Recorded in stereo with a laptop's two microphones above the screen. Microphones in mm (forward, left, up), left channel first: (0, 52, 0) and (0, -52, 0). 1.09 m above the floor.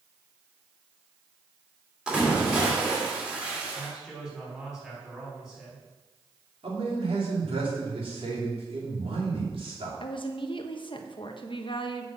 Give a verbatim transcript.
Perhaps Joey's got lost after all, he said. A man has invested his savings in mining I stock. was immediately sent for to be valued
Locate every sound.
2.1 s a splash: 10° right (ahead or behind), 2.5 m
3.7 s a man speaking: 10° right (ahead or behind), 3.5 m
6.6 s a man speaking: 65° right (ahead or behind), 3 m
10.0 s a woman speaking: 50° left (ahead or behind), 1.2 m